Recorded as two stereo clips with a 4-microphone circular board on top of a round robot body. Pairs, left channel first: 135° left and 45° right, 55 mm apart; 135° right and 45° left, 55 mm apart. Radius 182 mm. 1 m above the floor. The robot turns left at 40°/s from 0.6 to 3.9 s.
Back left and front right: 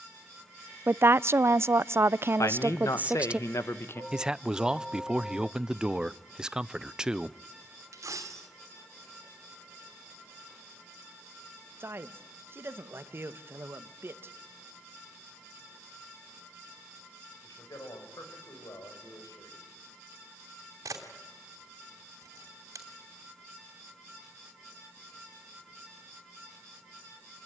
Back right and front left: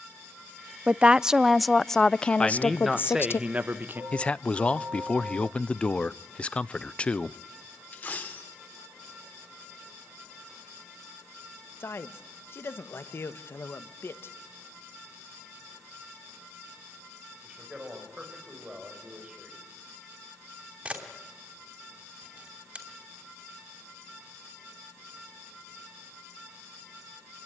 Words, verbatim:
With that Sir Lancelot saw the candlestick with the six tapers. He never became... His hat was off before he opened the door, his comforter too. Besides, she doesn't like the old fellow a bit. She'll get along perfectly well, I do assure you.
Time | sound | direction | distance
0.9 | a woman speaking | 15° right | 0.6 m
2.4 | a man speaking | 155° left | 1.5 m
4.1 | a man speaking | 105° right | 0.8 m
7.9 | a dropped coin | 75° right | 1.7 m
11.8 | a man speaking | 90° right | 1.4 m
17.4 | a man speaking | 115° left | 5.5 m
20.9 | a camera shutter | 20° right | 3 m